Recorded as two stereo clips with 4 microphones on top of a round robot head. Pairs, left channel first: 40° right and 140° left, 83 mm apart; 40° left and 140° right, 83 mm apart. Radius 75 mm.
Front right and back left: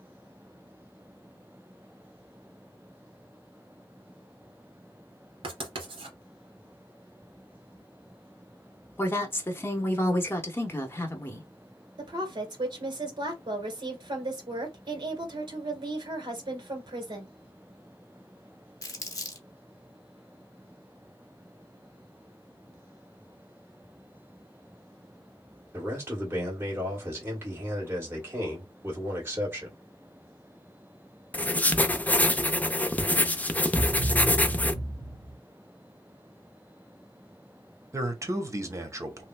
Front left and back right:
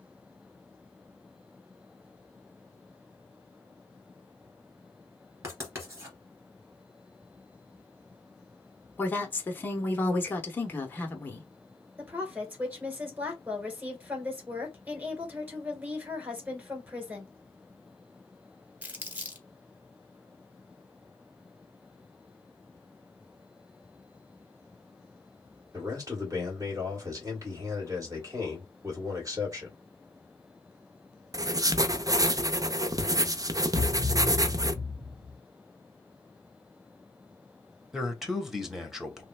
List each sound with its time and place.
5.4 s writing: 165° left, 1.8 m
9.0 s a woman speaking: 5° right, 0.8 m
12.0 s a woman speaking: 155° left, 2 m
18.8 s crumpling: 70° right, 1.2 m
25.7 s a man speaking: 165° right, 1.9 m
31.3 s writing: 110° right, 0.6 m
33.7 s a thud: 130° right, 0.9 m
37.9 s a man speaking: 140° left, 1.1 m